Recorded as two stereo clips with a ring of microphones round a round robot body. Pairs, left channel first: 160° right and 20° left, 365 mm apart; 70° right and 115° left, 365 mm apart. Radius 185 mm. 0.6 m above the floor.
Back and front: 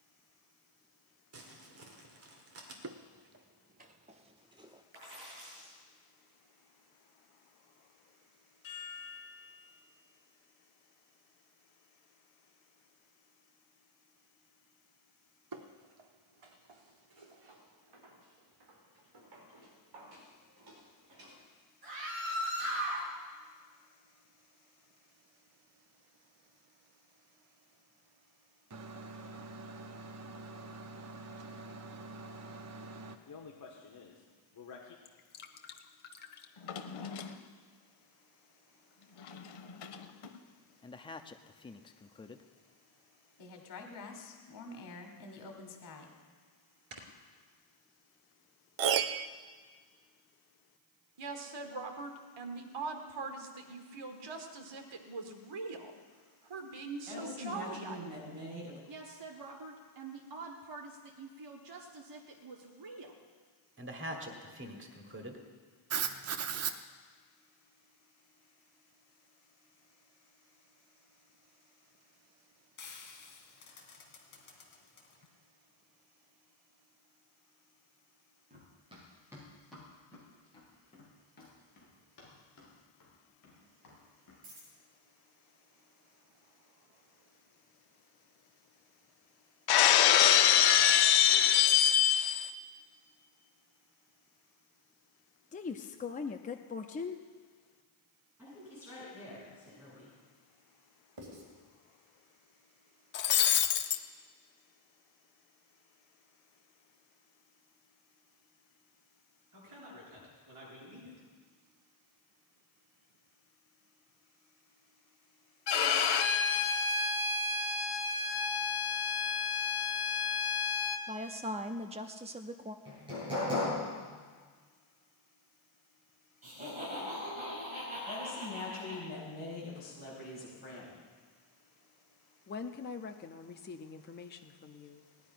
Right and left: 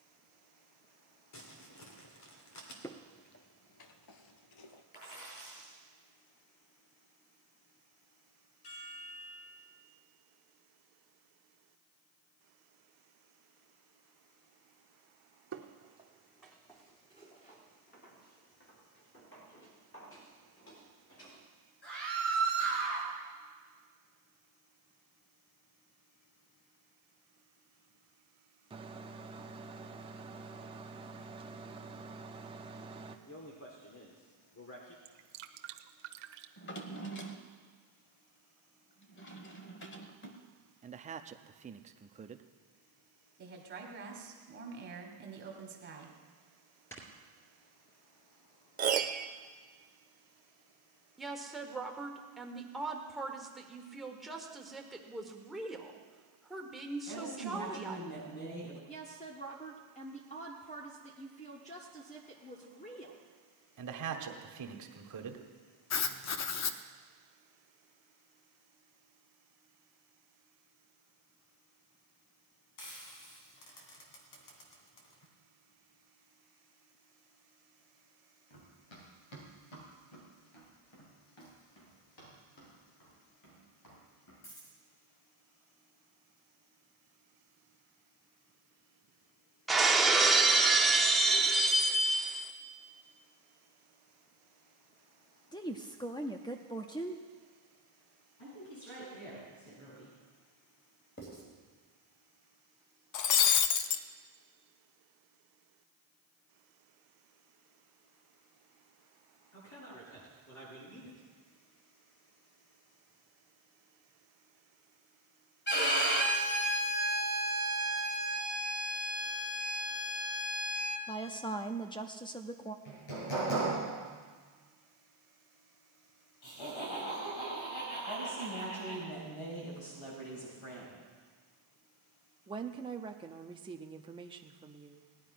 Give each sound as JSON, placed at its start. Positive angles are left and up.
{"t": 1.3, "sound": "crumpling", "azimuth_deg": -25, "distance_m": 2.0}
{"t": 2.8, "sound": "footsteps", "azimuth_deg": 10, "distance_m": 0.6}
{"t": 4.9, "sound": "a dropped coin", "azimuth_deg": 0, "distance_m": 6.5}
{"t": 8.6, "sound": "a chime", "azimuth_deg": -100, "distance_m": 6.0}
{"t": 15.5, "sound": "footsteps", "azimuth_deg": 55, "distance_m": 1.5}
{"t": 21.8, "sound": "a scream", "azimuth_deg": -10, "distance_m": 4.5}
{"t": 28.7, "sound": "a microwave", "azimuth_deg": 45, "distance_m": 0.8}
{"t": 33.3, "sound": "a man speaking", "azimuth_deg": -120, "distance_m": 1.5}
{"t": 35.0, "sound": "dripping", "azimuth_deg": 135, "distance_m": 0.9}
{"t": 36.6, "sound": "a drawer", "azimuth_deg": -130, "distance_m": 1.1}
{"t": 40.8, "sound": "a man speaking", "azimuth_deg": 145, "distance_m": 0.6}
{"t": 43.4, "sound": "a woman speaking", "azimuth_deg": 175, "distance_m": 1.9}
{"t": 46.9, "sound": "snoring", "azimuth_deg": 15, "distance_m": 2.0}
{"t": 48.8, "sound": "a piano", "azimuth_deg": 45, "distance_m": 0.6}
{"t": 51.2, "sound": "a woman speaking", "azimuth_deg": 25, "distance_m": 1.6}
{"t": 57.1, "sound": "a woman speaking", "azimuth_deg": -5, "distance_m": 5.5}
{"t": 58.9, "sound": "a woman speaking", "azimuth_deg": 5, "distance_m": 1.3}
{"t": 63.8, "sound": "a man speaking", "azimuth_deg": 80, "distance_m": 1.7}
{"t": 65.9, "sound": "writing", "azimuth_deg": -25, "distance_m": 0.7}
{"t": 72.8, "sound": "frying", "azimuth_deg": -95, "distance_m": 2.5}
{"t": 78.5, "sound": "running footsteps", "azimuth_deg": -50, "distance_m": 5.5}
{"t": 84.4, "sound": "a dropped coin", "azimuth_deg": -35, "distance_m": 7.5}
{"t": 89.7, "sound": "breaking glass", "azimuth_deg": -160, "distance_m": 0.8}
{"t": 95.5, "sound": "a woman speaking", "azimuth_deg": -130, "distance_m": 0.7}
{"t": 98.4, "sound": "a woman speaking", "azimuth_deg": -60, "distance_m": 8.0}
{"t": 101.2, "sound": "writing", "azimuth_deg": -5, "distance_m": 3.0}
{"t": 103.1, "sound": "breaking glass", "azimuth_deg": -100, "distance_m": 0.6}
{"t": 109.5, "sound": "a man speaking", "azimuth_deg": -20, "distance_m": 7.5}
{"t": 115.7, "sound": "a violin", "azimuth_deg": -130, "distance_m": 1.5}
{"t": 121.1, "sound": "a woman speaking", "azimuth_deg": -15, "distance_m": 0.6}
{"t": 122.8, "sound": "hammering", "azimuth_deg": -55, "distance_m": 7.5}
{"t": 126.4, "sound": "laughter", "azimuth_deg": -45, "distance_m": 4.5}
{"t": 128.1, "sound": "a woman speaking", "azimuth_deg": -90, "distance_m": 4.5}
{"t": 132.5, "sound": "a woman speaking", "azimuth_deg": 175, "distance_m": 0.7}